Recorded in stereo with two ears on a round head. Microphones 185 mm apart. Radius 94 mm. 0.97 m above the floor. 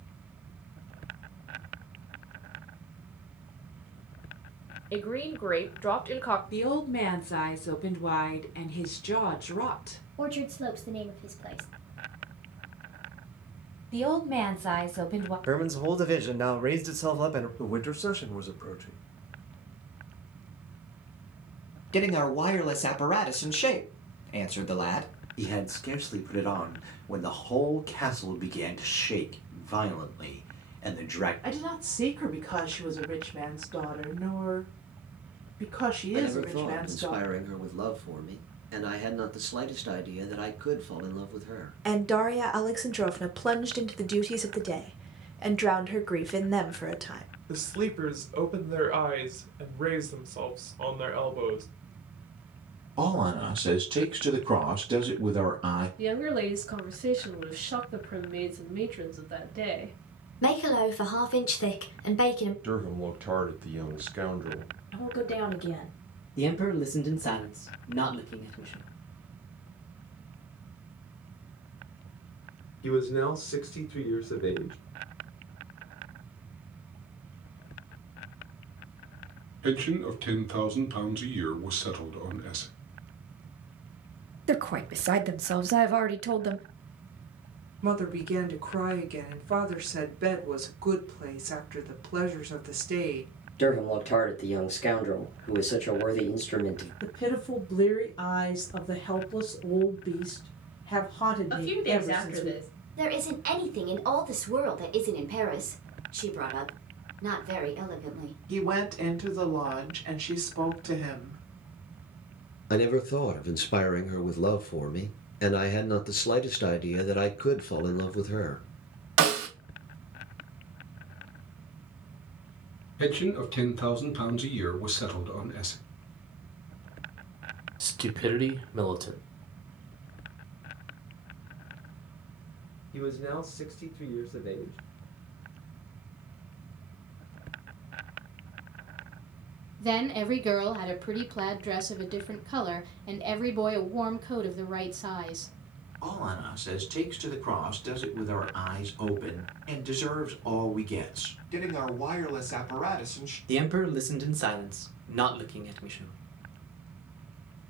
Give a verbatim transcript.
A green grape dropped in cock. The old man's eyes opened wide and his jaw dropped. Orchard Slope's the name of his place. The old man's eyes opened wide. Herman's whole division now raised itself up and the winter session was approaching. Getting our wireless apparatus in shape, answered the lad. He had scarcely put it on when the whole castle began to shake violently, and the dragon... I did not seek her because she was a rich man's daughter, nor because she is a rich man's daughter. I never thought of inspiring her with love for me, and I had not the slightest idea that I could fall in love with her. And Darya Alexandrovna plunged into the duties of the day, and drowned her grief in them for a time. The sleepers opened their eyes and raised themselves on their elbows. All on us, as takes to the cross, does it with our eye. The younger lady's conversation would have shocked the prim maids and matrons of that day. Make a loaf a half inch thick and bake it. Durham looked hard at the young scoundrel. I won't go down again. The Emperor listened in silence, not looking at Michel. He was now sixty-two years of age. Pension of ten thousand pounds a year was settled on Essex. They're quite beside themselves, I have already told them. Mother began to cry again, and Father said bed was a good place after the pleasures of the state. Durham looked hard at the young scoundrel, who was such a worthy instrument. The pitiful, bleary eyes of the helpless old beast have haunted me. A few days after this. There isn't anything in all this world that isn't in Paris, she brought up, not very elegantly. He went into the lodge, and she spoke to him. I never thought of inspiring her with love for me, and I had not the slightest idea that I could fall in love with her. Pension of ten thousand pounds a year was settled on Essex. Stupidity militant. He was now sixty-three years of age. Then every girl had a pretty plaid dress of a different color, and every boy a warm coat of the right size. All on us, as takes to the cross, does it with our eyes open, and deserves all we gets. Getting our wireless apparatus and sh- The Emperor listened in silence, not looking at Michel.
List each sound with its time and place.
4.9 s a woman speaking: 10° left (ahead or behind), 0.5 m
6.5 s a woman speaking: 50° left (ahead or behind), 0.7 m
10.2 s a woman speaking: 35° right (ahead or behind), 0.9 m
13.9 s a woman speaking: 10° right (ahead or behind), 0.9 m
15.5 s a man speaking: 15° right (ahead or behind), 0.5 m
17.6 s a man speaking: 15° left (ahead or behind), 0.7 m
21.9 s a man speaking: 30° left (ahead or behind), 0.7 m
25.4 s a man speaking: 15° left (ahead or behind), 1.1 m
31.4 s a woman speaking: 10° right (ahead or behind), 0.9 m
36.1 s a man speaking: 65° right (ahead or behind), 1.1 m
41.9 s a woman speaking: centre (ahead or behind), 0.6 m
47.5 s a woman speaking: 40° right (ahead or behind), 0.8 m
53.0 s a man speaking: 25° right (ahead or behind), 0.9 m
56.0 s a woman speaking: 45° right (ahead or behind), 1.5 m
60.4 s a woman speaking: 70° left (ahead or behind), 0.8 m
62.6 s a man speaking: 10° right (ahead or behind), 0.8 m
64.9 s a woman speaking: 55° left (ahead or behind), 1.2 m
66.4 s a man speaking: 35° left (ahead or behind), 1.1 m
72.8 s a man speaking: 65° left (ahead or behind), 1.3 m
79.6 s a man speaking: 70° right (ahead or behind), 1.6 m
84.5 s a woman speaking: 55° right (ahead or behind), 0.7 m
87.8 s a woman speaking: 45° right (ahead or behind), 1.2 m
93.6 s a man speaking: 35° left (ahead or behind), 1.4 m
97.0 s a woman speaking: 20° left (ahead or behind), 0.8 m
101.5 s a woman speaking: 45° left (ahead or behind), 1.7 m
103.0 s a woman speaking: 45° right (ahead or behind), 1.4 m
108.5 s a woman speaking: 70° right (ahead or behind), 1.7 m
112.7 s a man speaking: 45° left (ahead or behind), 0.5 m
119.2 s a snare drum: 80° right, 1.7 m
123.0 s a man speaking: 70° left (ahead or behind), 1.6 m
127.8 s a man speaking: 20° right (ahead or behind), 0.6 m
132.9 s a man speaking: 45° left (ahead or behind), 0.9 m
139.8 s a woman speaking: 20° right (ahead or behind), 0.9 m
146.0 s a man speaking: 65° right (ahead or behind), 1.9 m
151.5 s a man speaking: 35° left (ahead or behind), 1.7 m
153.5 s a man speaking: 60° right (ahead or behind), 1.1 m